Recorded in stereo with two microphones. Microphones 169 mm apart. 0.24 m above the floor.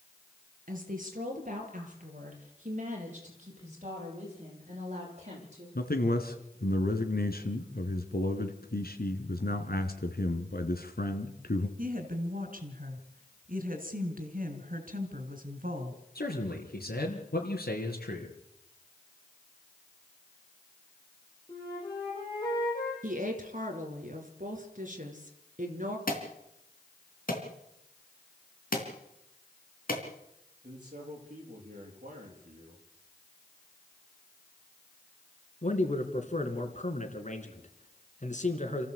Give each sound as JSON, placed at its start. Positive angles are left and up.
{"t": 0.7, "sound": "a woman speaking", "side_deg": -55, "distance_m": 4.5}
{"t": 5.8, "sound": "a man speaking", "side_deg": 70, "distance_m": 2.5}
{"t": 11.8, "sound": "a woman speaking", "side_deg": -60, "distance_m": 3.5}
{"t": 16.1, "sound": "a man speaking", "side_deg": 75, "distance_m": 4.0}
{"t": 21.5, "sound": "a flute", "side_deg": 25, "distance_m": 9.0}
{"t": 23.0, "sound": "a woman speaking", "side_deg": -55, "distance_m": 3.5}
{"t": 26.1, "sound": "an alarm", "side_deg": 60, "distance_m": 4.0}
{"t": 30.6, "sound": "a man speaking", "side_deg": -50, "distance_m": 7.0}
{"t": 35.6, "sound": "a man speaking", "side_deg": 50, "distance_m": 3.0}